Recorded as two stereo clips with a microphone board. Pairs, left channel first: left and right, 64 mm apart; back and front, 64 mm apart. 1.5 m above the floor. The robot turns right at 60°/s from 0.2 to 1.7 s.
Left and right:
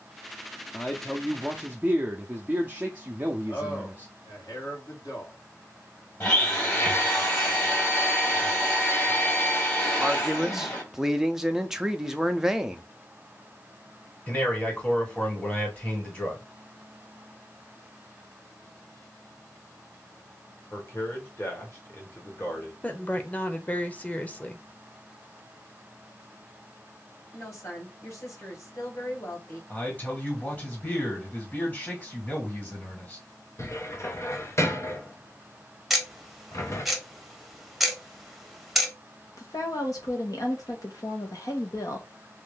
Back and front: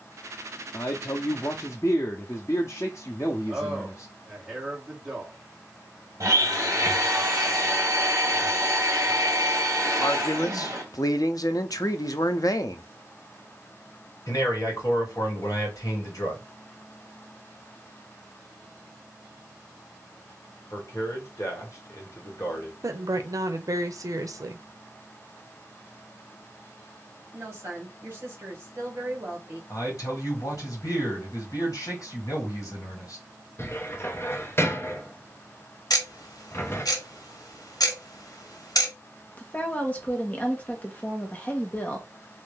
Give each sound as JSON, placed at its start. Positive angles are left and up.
{"t": 0.7, "sound": "a man speaking", "azimuth_deg": 150, "distance_m": 0.5}
{"t": 3.5, "sound": "a man speaking", "azimuth_deg": 80, "distance_m": 1.9}
{"t": 6.2, "sound": "a blender", "azimuth_deg": 40, "distance_m": 1.8}
{"t": 10.0, "sound": "a man speaking", "azimuth_deg": -170, "distance_m": 0.5}
{"t": 14.3, "sound": "a man speaking", "azimuth_deg": 155, "distance_m": 1.7}
{"t": 20.7, "sound": "a man speaking", "azimuth_deg": 140, "distance_m": 1.6}
{"t": 22.8, "sound": "a woman speaking", "azimuth_deg": 25, "distance_m": 0.8}
{"t": 27.3, "sound": "a woman speaking", "azimuth_deg": 50, "distance_m": 1.9}
{"t": 29.7, "sound": "a man speaking", "azimuth_deg": 155, "distance_m": 1.8}
{"t": 33.6, "sound": "a cupboard door", "azimuth_deg": 130, "distance_m": 0.7}
{"t": 35.9, "sound": "ticking", "azimuth_deg": -175, "distance_m": 0.9}
{"t": 39.4, "sound": "a woman speaking", "azimuth_deg": 115, "distance_m": 1.1}